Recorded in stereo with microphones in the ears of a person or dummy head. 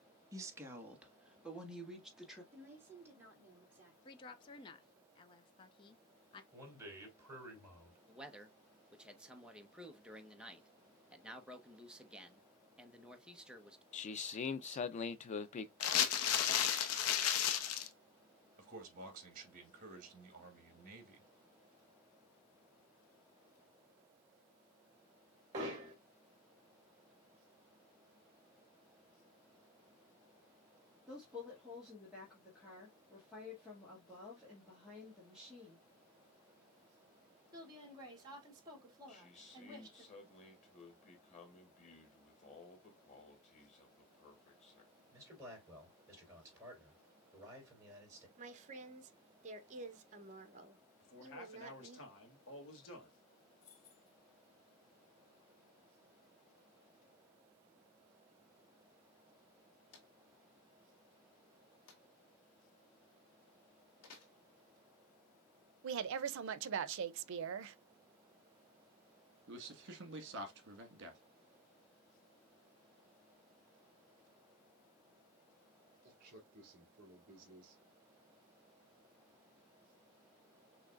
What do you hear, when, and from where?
0.3 s a woman speaking: 20° right (ahead or behind), 1.2 m; by 2.4 s centre (ahead or behind), 2.5 m
2.5 s a woman speaking: 15° right (ahead or behind), 3 m
4.0 s a woman speaking: 30° left (ahead or behind), 0.8 m
6.5 s a man speaking: 20° right (ahead or behind), 4 m
8.1 s a man speaking: 5° right (ahead or behind), 0.9 m
13.9 s a man speaking: 40° left (ahead or behind), 0.5 m
15.8 s crumpling: 85° left, 0.9 m
18.6 s a man speaking: 50° right (ahead or behind), 2 m
25.5 s hammering: 15° right (ahead or behind), 0.8 m
31.1 s a woman speaking: 5° right (ahead or behind), 2.0 m
37.5 s a woman speaking: 25° right (ahead or behind), 3.5 m
39.1 s a man speaking: 40° left (ahead or behind), 1.8 m
45.1 s a man speaking: 20° right (ahead or behind), 4 m
48.4 s a woman speaking: 40° right (ahead or behind), 1.2 m
51.0 s a man speaking: 65° left (ahead or behind), 2 m
53.6 s keys jangling: 80° left, 1.9 m
59.9 s a drawer: 85° left, 2.5 m
65.8 s a woman speaking: 65° right (ahead or behind), 0.5 m
69.5 s a man speaking: 70° right (ahead or behind), 1.6 m
76.0 s a man speaking: 55° right (ahead or behind), 3.5 m